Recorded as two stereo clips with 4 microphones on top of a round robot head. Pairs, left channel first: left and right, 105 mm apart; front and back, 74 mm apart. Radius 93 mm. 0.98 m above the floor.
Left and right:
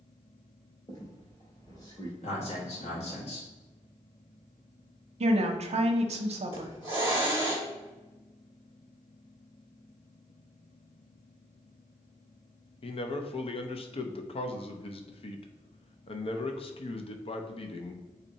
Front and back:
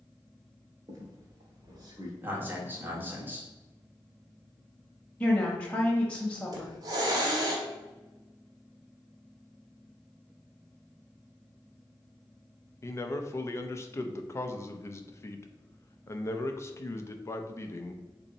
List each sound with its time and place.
0.9 s a squeak: 155° left, 1.3 m
2.2 s a man speaking: 115° left, 1.5 m
5.2 s a woman speaking: 75° right, 0.7 m
6.5 s a hiss: 145° left, 1.3 m
12.8 s a man speaking: 55° left, 0.7 m